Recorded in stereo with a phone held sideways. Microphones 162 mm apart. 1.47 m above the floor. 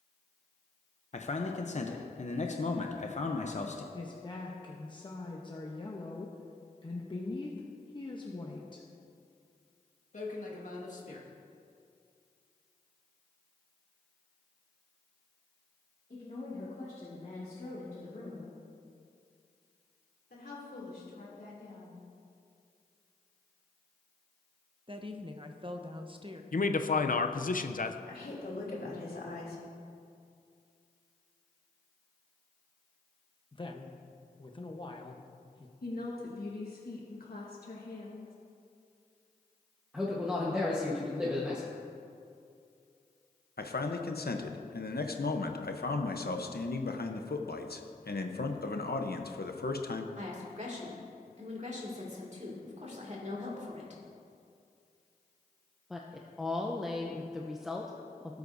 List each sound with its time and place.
1.1 s a man speaking: 45° left (ahead or behind), 0.7 m
3.9 s a woman speaking: 30° left (ahead or behind), 0.9 m
10.1 s a man speaking: 50° left (ahead or behind), 1.7 m
16.1 s a woman speaking: 45° left (ahead or behind), 2.0 m
20.3 s a woman speaking: 85° left, 3 m
24.9 s a woman speaking: 30° right (ahead or behind), 0.8 m
26.5 s a man speaking: 60° left (ahead or behind), 0.6 m
28.1 s a woman speaking: 65° left (ahead or behind), 2.5 m
33.5 s a man speaking: 30° left (ahead or behind), 1.0 m
35.8 s a woman speaking: 70° left (ahead or behind), 1.4 m
39.9 s a man speaking: 5° right (ahead or behind), 1.2 m
43.6 s a man speaking: 75° left (ahead or behind), 0.9 m
50.2 s a woman speaking: 45° right (ahead or behind), 2.5 m
55.9 s a woman speaking: 5° right (ahead or behind), 0.7 m